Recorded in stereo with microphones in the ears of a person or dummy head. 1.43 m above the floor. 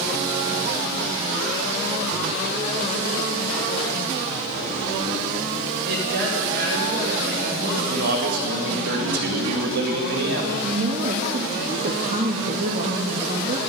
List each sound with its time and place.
5.9 s a woman speaking: 55° right (ahead or behind), 2 m
7.9 s a man speaking: 70° right (ahead or behind), 1.7 m
10.6 s a woman speaking: 30° right (ahead or behind), 0.8 m